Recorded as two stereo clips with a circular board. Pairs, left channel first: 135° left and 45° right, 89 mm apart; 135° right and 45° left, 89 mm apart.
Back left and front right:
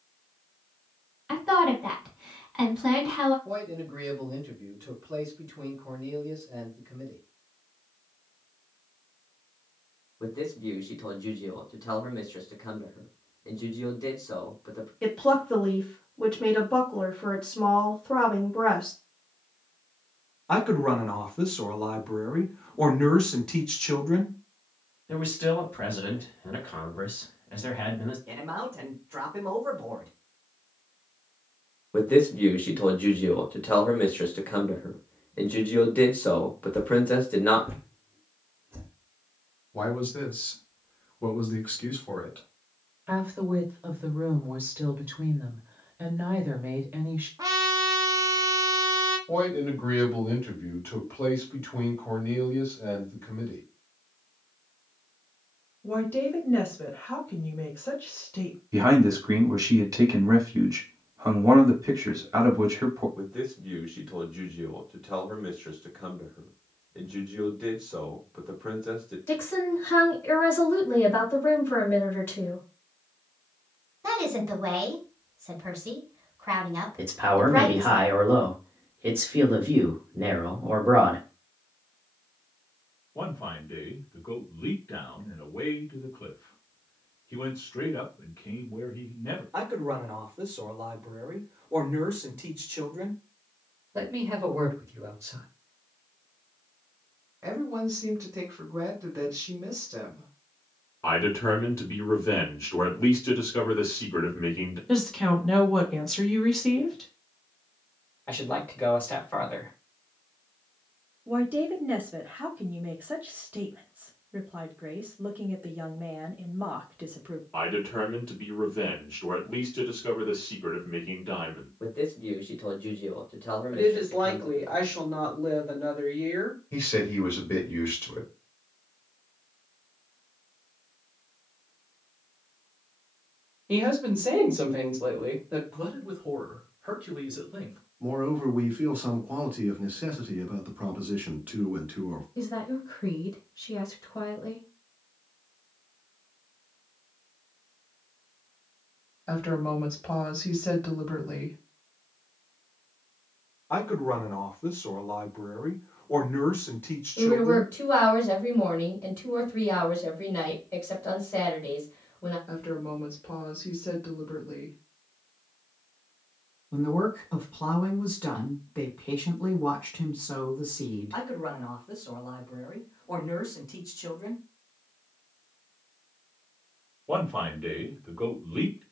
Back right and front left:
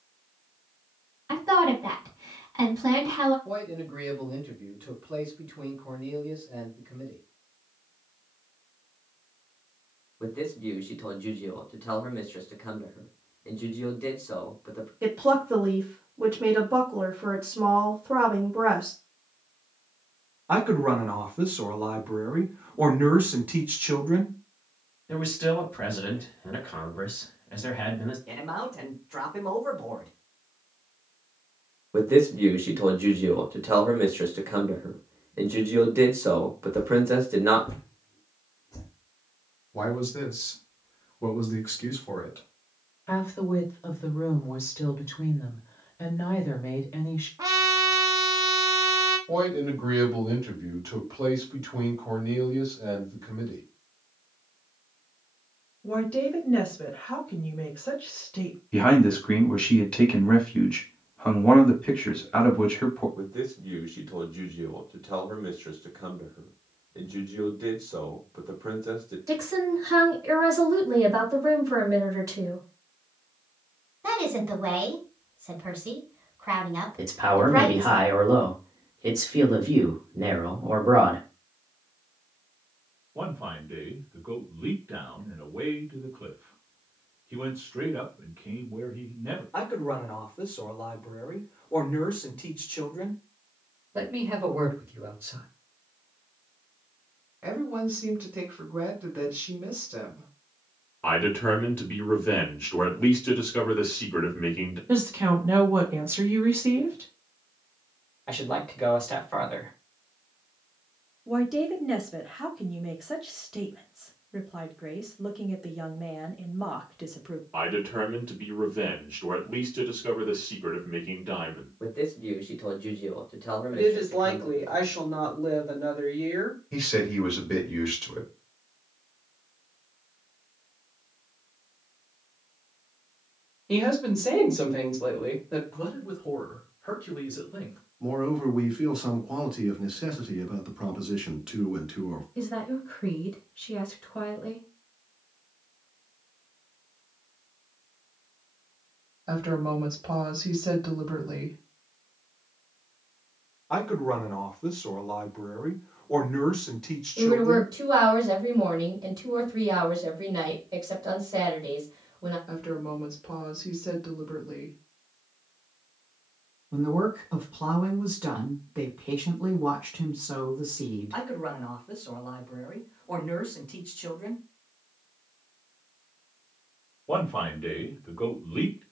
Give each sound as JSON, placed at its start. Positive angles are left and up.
{"t": 1.3, "sound": "a woman speaking", "azimuth_deg": 40, "distance_m": 1.5}
{"t": 3.5, "sound": "a man speaking", "azimuth_deg": -15, "distance_m": 1.8}
{"t": 10.2, "sound": "a man speaking", "azimuth_deg": 155, "distance_m": 1.2}
{"t": 15.0, "sound": "a woman speaking", "azimuth_deg": 65, "distance_m": 1.0}
{"t": 20.5, "sound": "a man speaking", "azimuth_deg": 65, "distance_m": 0.8}
{"t": 25.1, "sound": "a man speaking", "azimuth_deg": 180, "distance_m": 1.1}
{"t": 28.3, "sound": "a man speaking", "azimuth_deg": -35, "distance_m": 1.1}
{"t": 31.9, "sound": "a man speaking", "azimuth_deg": 75, "distance_m": 0.9}
{"t": 36.7, "sound": "a whoosh", "azimuth_deg": -105, "distance_m": 0.6}
{"t": 39.7, "sound": "a man speaking", "azimuth_deg": -165, "distance_m": 0.9}
{"t": 43.1, "sound": "a woman speaking", "azimuth_deg": -95, "distance_m": 1.0}
{"t": 47.4, "sound": "a trumpet", "azimuth_deg": 0, "distance_m": 0.5}
{"t": 49.3, "sound": "a man speaking", "azimuth_deg": 80, "distance_m": 1.5}
{"t": 55.8, "sound": "a woman speaking", "azimuth_deg": 165, "distance_m": 1.1}
{"t": 58.7, "sound": "a man speaking", "azimuth_deg": -60, "distance_m": 1.0}
{"t": 63.2, "sound": "a man speaking", "azimuth_deg": 45, "distance_m": 1.0}
{"t": 69.3, "sound": "a woman speaking", "azimuth_deg": 75, "distance_m": 1.9}
{"t": 74.0, "sound": "a woman speaking", "azimuth_deg": -10, "distance_m": 1.7}
{"t": 77.0, "sound": "a man speaking", "azimuth_deg": 10, "distance_m": 1.0}
{"t": 83.2, "sound": "a man speaking", "azimuth_deg": 85, "distance_m": 1.2}
{"t": 89.5, "sound": "a man speaking", "azimuth_deg": -75, "distance_m": 0.9}
{"t": 93.9, "sound": "a man speaking", "azimuth_deg": -10, "distance_m": 1.4}
{"t": 97.4, "sound": "a woman speaking", "azimuth_deg": -15, "distance_m": 1.5}
{"t": 101.0, "sound": "a man speaking", "azimuth_deg": 155, "distance_m": 1.4}
{"t": 104.9, "sound": "a woman speaking", "azimuth_deg": 50, "distance_m": 0.8}
{"t": 108.3, "sound": "a man speaking", "azimuth_deg": 160, "distance_m": 1.2}
{"t": 111.3, "sound": "a woman speaking", "azimuth_deg": -40, "distance_m": 0.8}
{"t": 117.5, "sound": "a man speaking", "azimuth_deg": 75, "distance_m": 1.5}
{"t": 121.8, "sound": "a man speaking", "azimuth_deg": 175, "distance_m": 0.9}
{"t": 123.7, "sound": "a woman speaking", "azimuth_deg": 70, "distance_m": 1.6}
{"t": 126.7, "sound": "a man speaking", "azimuth_deg": 135, "distance_m": 1.4}
{"t": 133.7, "sound": "a woman speaking", "azimuth_deg": -55, "distance_m": 1.3}
{"t": 135.7, "sound": "a man speaking", "azimuth_deg": -105, "distance_m": 1.4}
{"t": 138.0, "sound": "a man speaking", "azimuth_deg": -25, "distance_m": 0.9}
{"t": 142.3, "sound": "a woman speaking", "azimuth_deg": 145, "distance_m": 1.6}
{"t": 149.3, "sound": "a woman speaking", "azimuth_deg": 70, "distance_m": 1.5}
{"t": 153.7, "sound": "a man speaking", "azimuth_deg": 150, "distance_m": 0.8}
{"t": 157.2, "sound": "a woman speaking", "azimuth_deg": 65, "distance_m": 1.5}
{"t": 162.5, "sound": "a woman speaking", "azimuth_deg": 125, "distance_m": 1.4}
{"t": 166.7, "sound": "a woman speaking", "azimuth_deg": 90, "distance_m": 0.9}
{"t": 171.1, "sound": "a man speaking", "azimuth_deg": 155, "distance_m": 1.1}
{"t": 177.1, "sound": "a man speaking", "azimuth_deg": -90, "distance_m": 1.1}